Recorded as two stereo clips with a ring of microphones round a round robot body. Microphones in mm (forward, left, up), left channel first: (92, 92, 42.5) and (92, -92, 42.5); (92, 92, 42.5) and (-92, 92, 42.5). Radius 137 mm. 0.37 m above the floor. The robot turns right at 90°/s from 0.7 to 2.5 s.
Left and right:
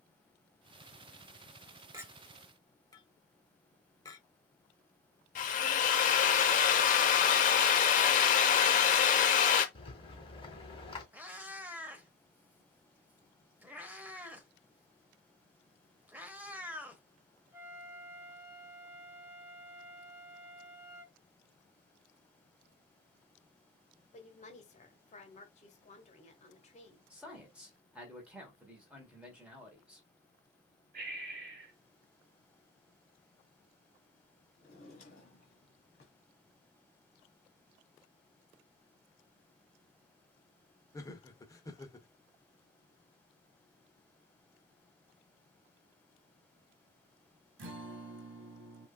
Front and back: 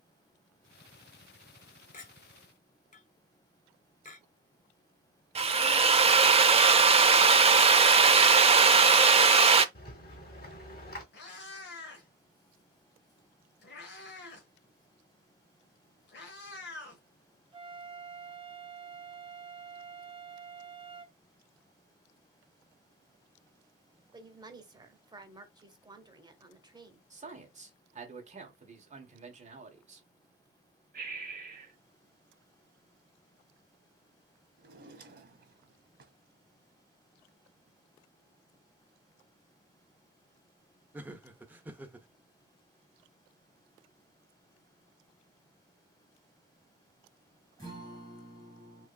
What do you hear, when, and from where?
1.9 s a clink: 25° right, 1.0 m; by 4.2 s 25° left, 1.0 m
5.3 s a drill: 125° left, 0.6 m
9.8 s a rattle: 30° left, 2 m
11.1 s a cat meowing: 10° right, 1.1 m
17.5 s a flute: 155° right, 1.1 m
24.1 s a woman speaking: 120° left, 1.3 m
27.1 s a man speaking: 170° right, 1.5 m
30.9 s breathing: 140° right, 2.5 m
34.6 s a drawer: 150° left, 1.3 m
40.9 s laughter: 115° left, 0.8 m
47.6 s a guitar: 80° right, 1.2 m